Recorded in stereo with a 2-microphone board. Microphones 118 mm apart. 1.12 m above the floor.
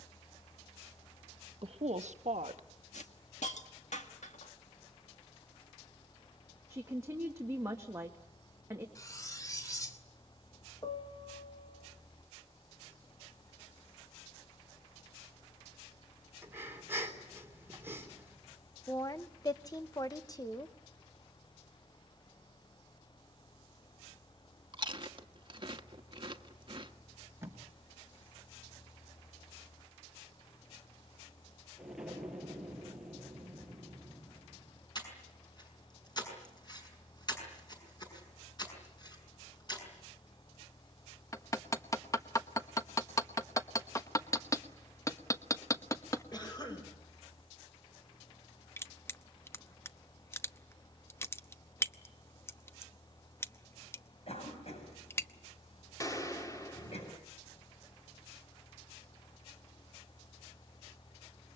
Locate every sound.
1.6 s a woman speaking: 50° right (ahead or behind), 1.1 m; by 2.7 s 75° right (ahead or behind), 1.7 m
2.9 s a hiss: 80° left, 1.8 m
6.7 s a woman speaking: 25° right (ahead or behind), 1.7 m
8.9 s cutlery clinking: 30° left (ahead or behind), 2.5 m
10.8 s a piano: 45° left (ahead or behind), 1.6 m
16.4 s breathing: 20° right (ahead or behind), 3.5 m
18.9 s a woman speaking: 30° left (ahead or behind), 1.2 m
24.7 s chewing: 40° right (ahead or behind), 1.3 m
27.4 s tape being pulled: 20° right (ahead or behind), 3 m
31.8 s an explosion: 5° right (ahead or behind), 4 m
35.0 s breathing: 35° left (ahead or behind), 6.5 m
41.3 s hammering: 25° left (ahead or behind), 1.1 m
46.3 s a cough: 35° left (ahead or behind), 6 m
48.8 s crushing: 20° left (ahead or behind), 0.8 m
54.3 s a cough: 60° left (ahead or behind), 8.5 m
56.0 s a gunshot: 30° left (ahead or behind), 3 m